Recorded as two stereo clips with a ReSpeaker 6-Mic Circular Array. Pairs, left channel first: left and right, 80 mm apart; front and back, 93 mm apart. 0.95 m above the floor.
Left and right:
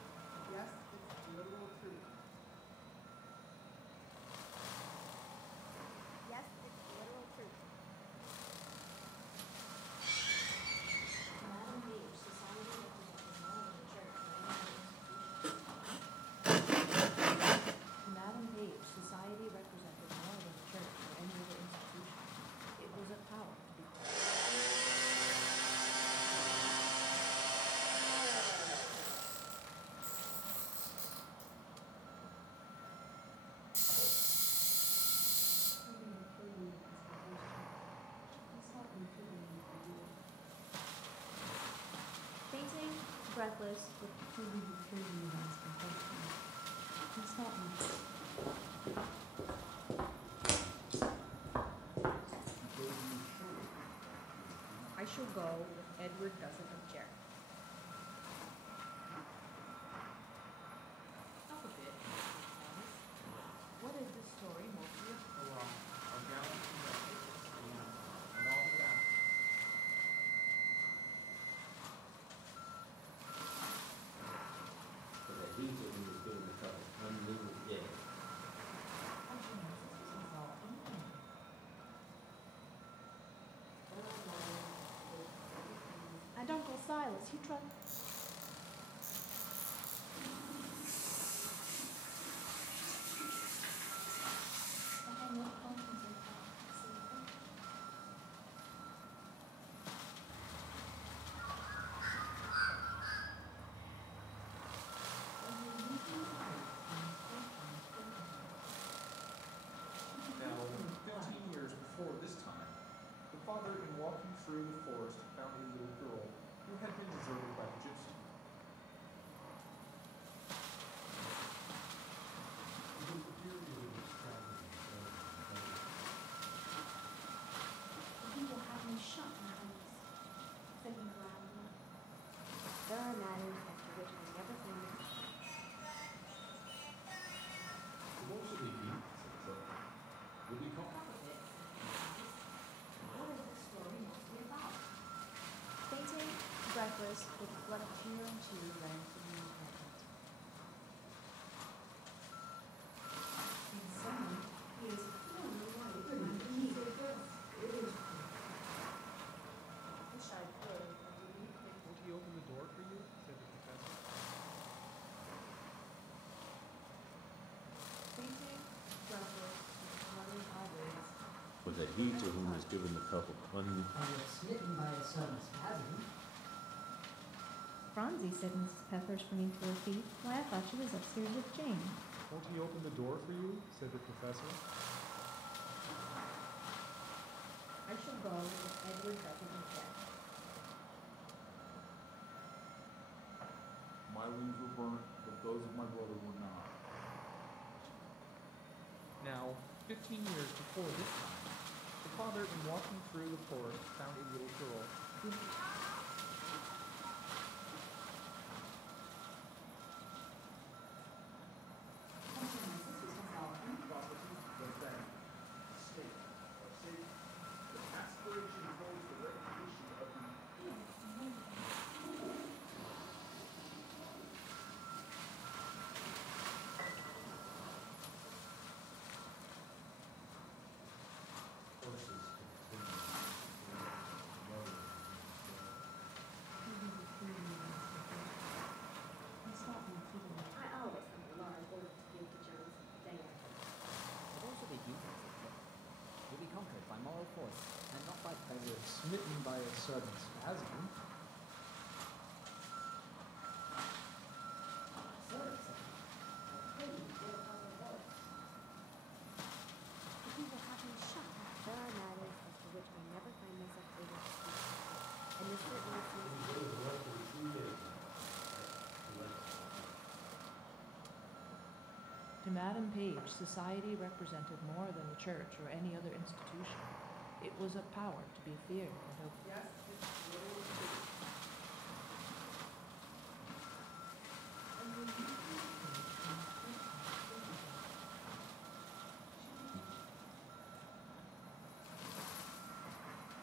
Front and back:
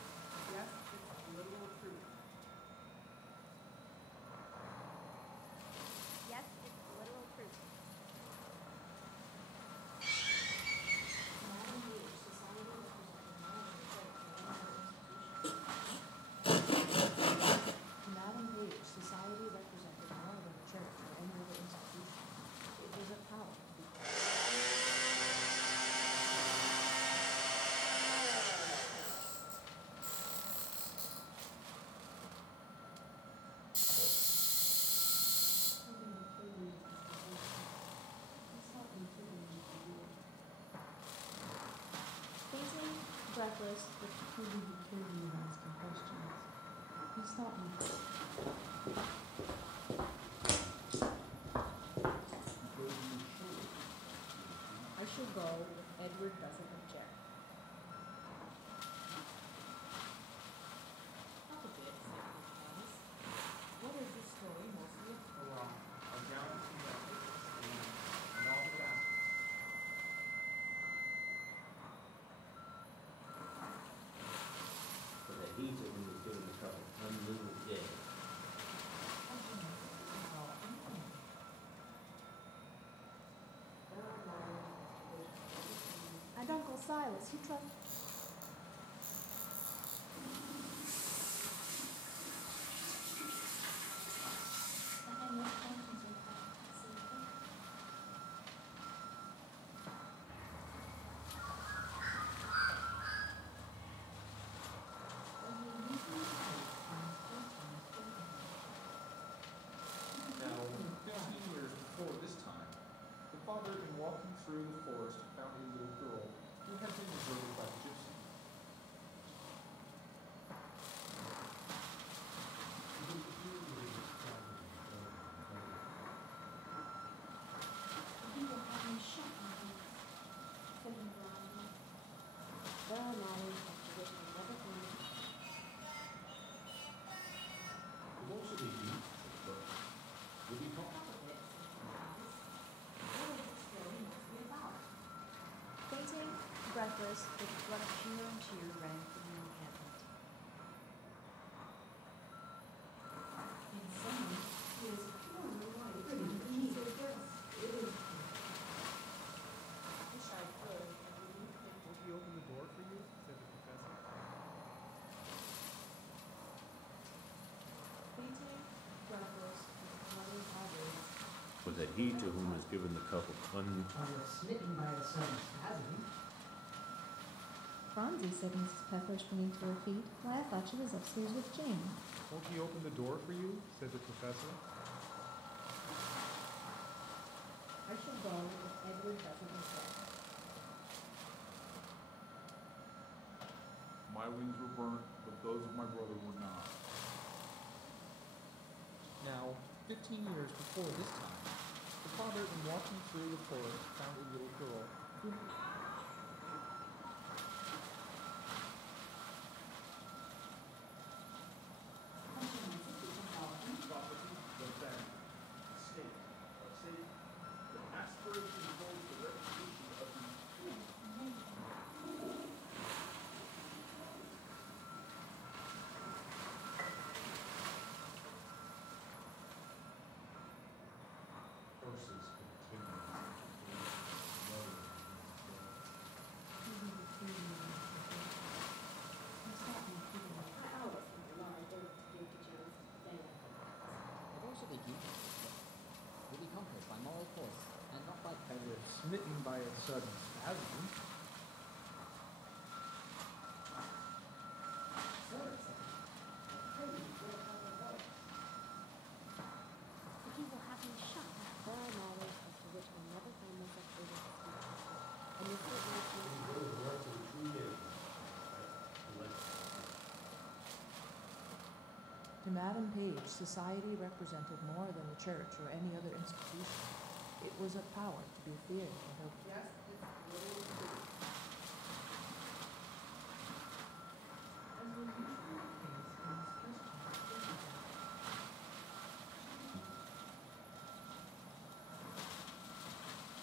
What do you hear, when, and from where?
0.5 s a woman speaking: 115° left, 1.2 m
6.3 s a woman speaking: 65° left, 0.5 m
10.0 s a bird: 95° left, 4 m
11.4 s a woman speaking: 175° left, 2.5 m
15.4 s sawing: 10° right, 0.5 m
18.0 s a woman speaking: 35° left, 1.0 m
23.9 s a blender: 85° right, 1.9 m
29.0 s a camera shutter: 150° left, 4 m
35.8 s a woman speaking: 155° right, 2.5 m
42.5 s a woman speaking: 20° right, 1.0 m
44.4 s a woman speaking: 145° left, 1.1 m
47.8 s footsteps: 150° left, 2.5 m; by 52.5 s 125° right, 1.8 m
52.6 s a man speaking: 165° left, 1.9 m
55.0 s a woman speaking: 10° right, 0.9 m
61.5 s a woman speaking: 165° left, 1.2 m
65.4 s a woman speaking: 130° right, 1.9 m
68.3 s a flute: 115° right, 1.2 m
75.3 s a man speaking: 120° right, 1.6 m
79.3 s a woman speaking: 100° left, 4 m
83.9 s a woman speaking: 80° left, 4 m
86.4 s a woman speaking: 155° left, 0.8 m
87.7 s a camera shutter: straight behind, 1.4 m
90.1 s a running tap: 150° left, 4 m
95.1 s a woman speaking: 25° left, 2.5 m
100.3 s a bird: 105° left, 2.5 m
105.4 s a woman speaking: 145° left, 3 m
110.3 s a man speaking: 135° left, 1.6 m
123.0 s a man speaking: 15° right, 2.5 m
128.2 s a woman speaking: straight ahead, 2 m
132.9 s a woman speaking: 20° right, 1.0 m
135.0 s singing: 150° left, 2 m
138.2 s a man speaking: 120° right, 2.5 m
140.9 s a woman speaking: 125° left, 2.0 m
145.9 s a woman speaking: 50° left, 0.8 m
147.9 s a woman speaking: 85° left, 1.0 m
153.7 s a woman speaking: 150° left, 3.5 m
156.1 s a woman speaking: 115° right, 3 m
160.1 s a woman speaking: 130° left, 1.6 m
161.8 s a man speaking: 30° right, 0.6 m
168.2 s a woman speaking: 160° left, 1.0 m
171.7 s a man speaking: 65° left, 0.6 m
173.9 s a man speaking: 80° left, 4.5 m
178.0 s a woman speaking: 160° left, 0.6 m
182.3 s a man speaking: 105° right, 0.7 m
187.9 s a woman speaking: 165° right, 0.8 m
194.1 s a man speaking: 100° left, 1.0 m
199.2 s a man speaking: 160° left, 0.6 m
205.5 s laughter: 5° left, 1.9 m
212.3 s a woman speaking: 20° right, 2 m
213.9 s a man speaking: 110° right, 1.6 m
220.5 s a woman speaking: 105° left, 4 m
221.9 s a toilet flushing: 115° left, 1.3 m
226.8 s a piano: 120° right, 1.5 m
231.8 s a man speaking: 130° left, 4 m
236.7 s a woman speaking: 35° right, 1.2 m
240.6 s a woman speaking: 10° right, 2.5 m
244.3 s a man speaking: 25° right, 0.7 m
248.5 s a man speaking: 70° left, 0.9 m
255.2 s a man speaking: 130° left, 3 m
260.2 s a woman speaking: 70° left, 0.6 m
261.7 s a woman speaking: 145° right, 0.5 m
266.2 s a man speaking: 110° right, 2.5 m
272.4 s a woman speaking: 150° left, 0.6 m
279.4 s a woman speaking: 145° left, 2 m
284.8 s a woman speaking: 85° left, 4.5 m
289.7 s a guitar: 145° left, 1.3 m